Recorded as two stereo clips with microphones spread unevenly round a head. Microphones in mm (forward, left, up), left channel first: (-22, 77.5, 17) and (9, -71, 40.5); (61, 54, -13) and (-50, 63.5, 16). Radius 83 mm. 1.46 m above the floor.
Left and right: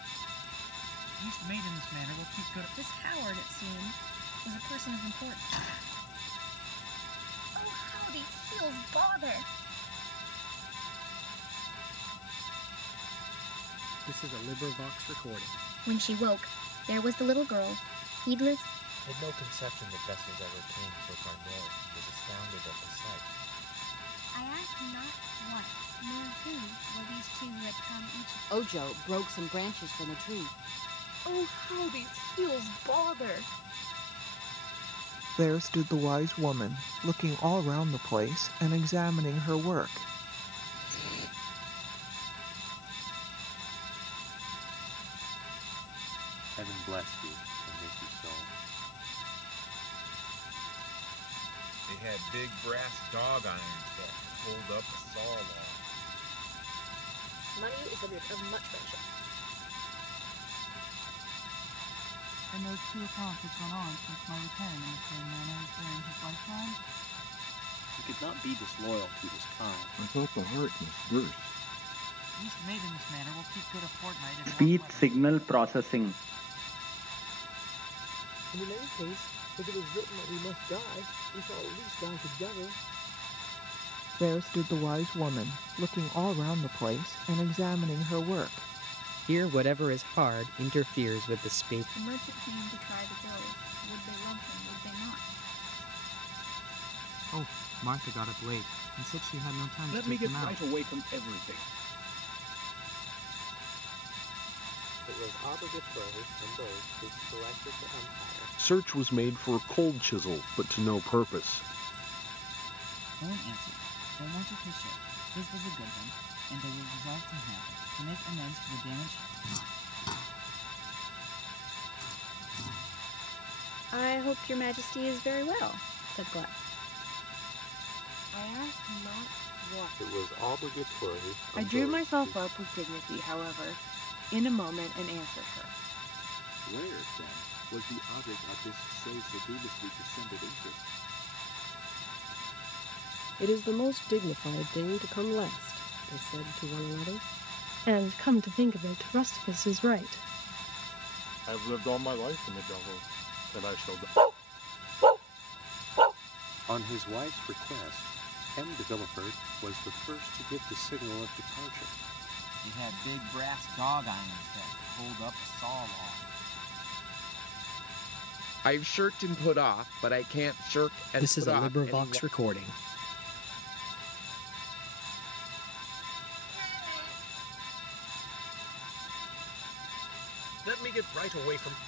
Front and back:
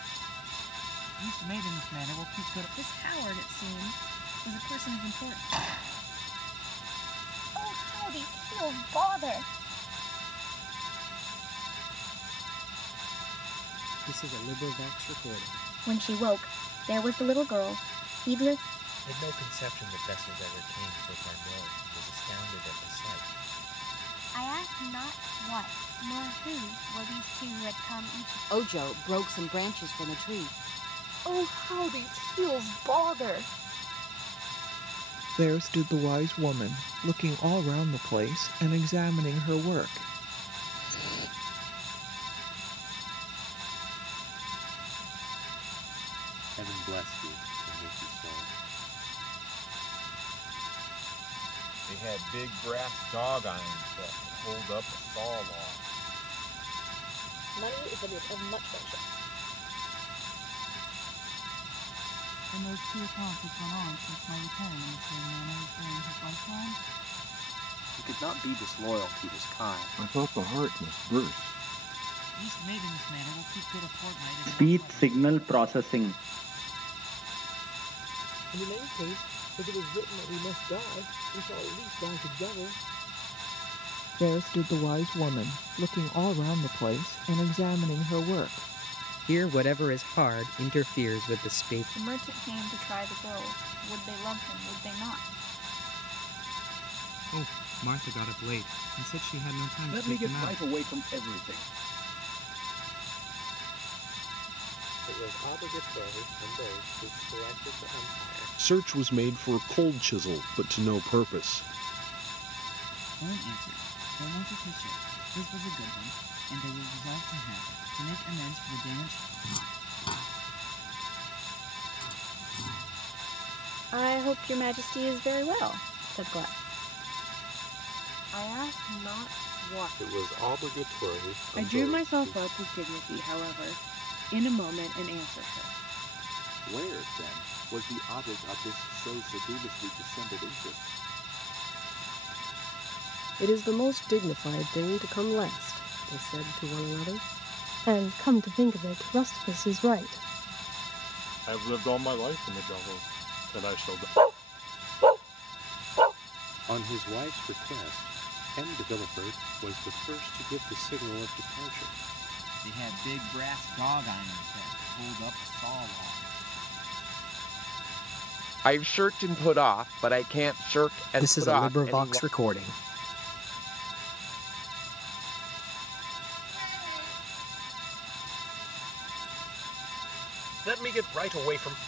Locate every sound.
1.2 s a man speaking: 105° right
2.8 s a woman speaking: 40° right
5.5 s a gunshot: 95° left
7.5 s a woman speaking: 95° right
14.1 s a man speaking: straight ahead
15.9 s a woman speaking: 105° right
19.1 s a man speaking: 20° right
24.3 s a woman speaking: 70° left
28.5 s a woman speaking: 40° left
31.2 s a woman speaking: 120° left
35.4 s a woman speaking: 150° right
40.8 s dripping: 40° left
46.6 s a man speaking: 155° right
51.9 s a man speaking: 95° right
57.6 s a woman speaking: 55° right
62.5 s a woman speaking: 20° left
68.0 s a man speaking: 55° left
70.0 s a man speaking: 125° left
72.4 s a man speaking: 5° left
74.5 s a man speaking: 145° right
78.5 s a man speaking: 30° left
84.2 s a woman speaking: 10° left
89.3 s a man speaking: 35° right
92.0 s a woman speaking: 90° left
97.3 s a man speaking: 10° right
99.9 s a man speaking: 120° right
105.1 s a man speaking: 30° right
108.6 s a man speaking: 175° left
113.2 s a man speaking: 25° right
119.3 s a cupboard door: 35° left
123.9 s a woman speaking: 140° left
128.3 s a woman speaking: 55° left
130.0 s a man speaking: 160° left
131.6 s a woman speaking: 155° right
136.7 s a man speaking: 115° left
143.4 s a woman speaking: 45° left
147.9 s a woman speaking: 115° right
151.5 s a man speaking: 35° left
154.2 s a dog barking: 135° right
156.7 s a man speaking: 145° right
162.6 s a man speaking: 140° right
168.7 s a woman speaking: 75° left
171.2 s a man speaking: 60° left
176.5 s a child speaking: 130° right
180.7 s a man speaking: 90° left